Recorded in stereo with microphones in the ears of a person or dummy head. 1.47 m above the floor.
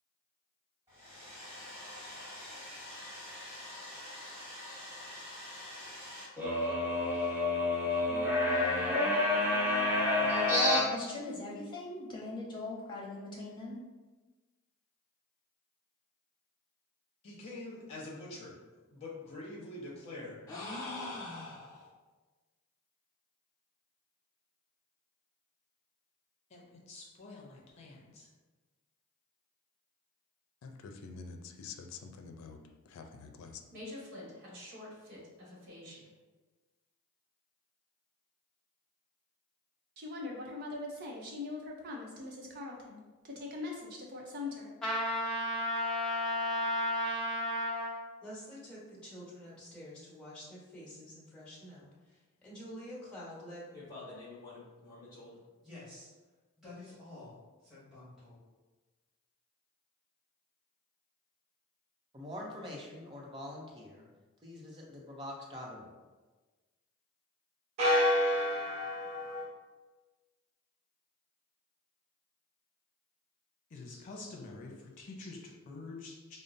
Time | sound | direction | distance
0.9 | a hair dryer | 20° right (ahead or behind) | 1.9 m
6.4 | a scream | 15° right (ahead or behind) | 1.5 m
10.9 | a woman speaking | 25° left (ahead or behind) | 0.8 m
17.2 | a man speaking | 35° left (ahead or behind) | 1.0 m
20.5 | a gasp | 15° left (ahead or behind) | 0.6 m
26.5 | a woman speaking | 35° left (ahead or behind) | 0.8 m
30.6 | a man speaking | 80° left | 0.5 m
33.7 | a woman speaking | 60° right (ahead or behind) | 1.2 m
40.0 | a woman speaking | 55° right (ahead or behind) | 0.7 m
44.8 | a trumpet | 5° left (ahead or behind) | 0.8 m
48.2 | a woman speaking | 5° left (ahead or behind) | 1.2 m
53.7 | a man speaking | 20° left (ahead or behind) | 1.2 m
55.6 | a man speaking | centre (ahead or behind) | 1.5 m
62.1 | a man speaking | 25° right (ahead or behind) | 0.7 m
67.8 | a bell | 35° right (ahead or behind) | 0.6 m
73.7 | a man speaking | 45° left (ahead or behind) | 0.7 m